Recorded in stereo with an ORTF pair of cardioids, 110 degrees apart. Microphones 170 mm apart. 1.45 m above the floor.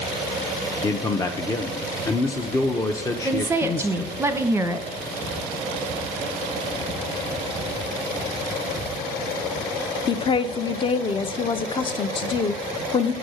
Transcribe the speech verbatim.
He had come back again, and Missus Gilroy said she accused him. Then say it to me. Let me hear it. He prayed for you daily, as he was accustomed to do when he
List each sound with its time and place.
0.8 s a man speaking: 20° left, 0.5 m
3.2 s a woman speaking: 15° right, 0.7 m
10.1 s a woman speaking: 30° left, 0.5 m